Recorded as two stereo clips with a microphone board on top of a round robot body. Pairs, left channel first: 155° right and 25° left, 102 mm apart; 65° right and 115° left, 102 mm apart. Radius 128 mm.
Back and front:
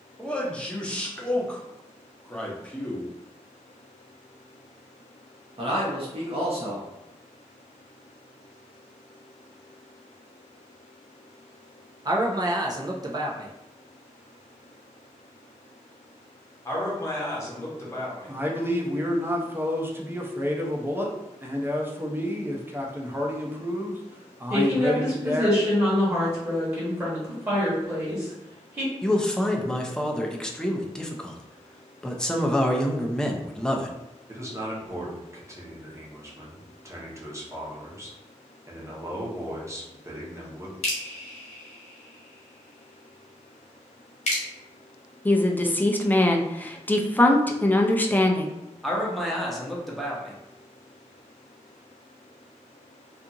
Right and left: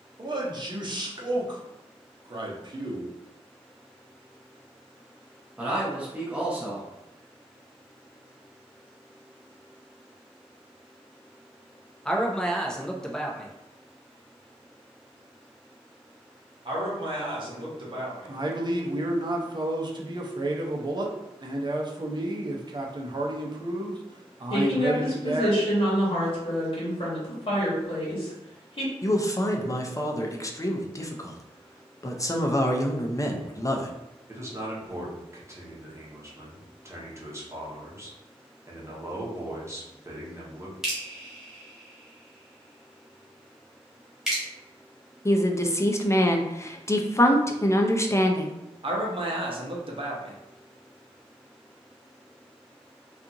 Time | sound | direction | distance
0.2 | a man speaking | 125° left | 0.9 m
5.6 | a man speaking | 35° left | 0.8 m
12.1 | a man speaking | 10° left | 0.6 m
16.6 | a man speaking | 140° left | 1.2 m
18.3 | a man speaking | 85° left | 0.7 m
24.5 | a woman speaking | 40° right | 1.2 m
29.0 | a man speaking | 80° right | 0.6 m
34.3 | a man speaking | 65° left | 1.1 m
40.8 | dripping | 160° right | 0.9 m
45.2 | a woman speaking | 100° right | 0.5 m
48.8 | a man speaking | 115° left | 0.8 m